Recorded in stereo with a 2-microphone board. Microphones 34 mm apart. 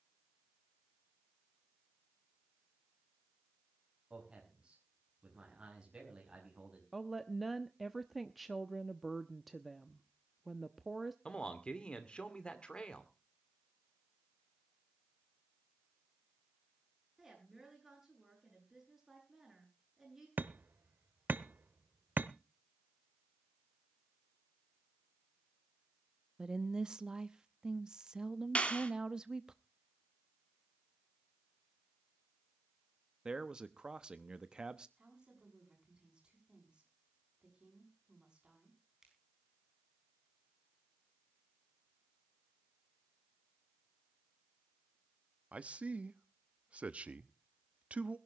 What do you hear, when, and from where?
4.1 s a man speaking: 25° right (ahead or behind), 5.5 m
6.9 s a woman speaking: 5° right (ahead or behind), 0.7 m
11.2 s a man speaking: 30° left (ahead or behind), 2 m
17.2 s a woman speaking: 5° right (ahead or behind), 9.5 m
20.4 s hammering: 60° right (ahead or behind), 0.8 m
26.4 s a woman speaking: 20° right (ahead or behind), 0.8 m
28.6 s a clap: 35° left (ahead or behind), 1.4 m
33.2 s a man speaking: 25° right (ahead or behind), 0.9 m
35.0 s a woman speaking: 25° right (ahead or behind), 7.5 m
39.0 s a finger snap: 15° right (ahead or behind), 9 m
45.5 s a man speaking: 35° right (ahead or behind), 0.7 m